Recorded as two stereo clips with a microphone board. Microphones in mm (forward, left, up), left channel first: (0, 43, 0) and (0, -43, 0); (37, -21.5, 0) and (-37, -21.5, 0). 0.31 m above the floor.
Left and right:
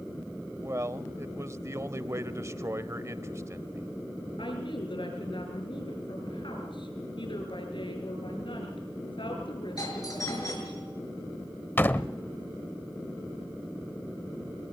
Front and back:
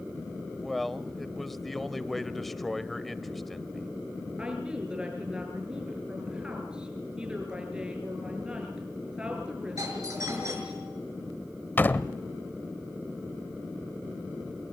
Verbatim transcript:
Well, it was the only way to destroy her interest in me. I knew that I could not remove it from the house, either by day or by night, without the risk of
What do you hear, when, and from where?
0.6 s a man speaking: 85° right, 1.0 m
4.4 s a woman speaking: 100° left, 6.5 m
9.8 s a doorbell: 135° left, 6.5 m
11.8 s a door slam: 40° left, 0.7 m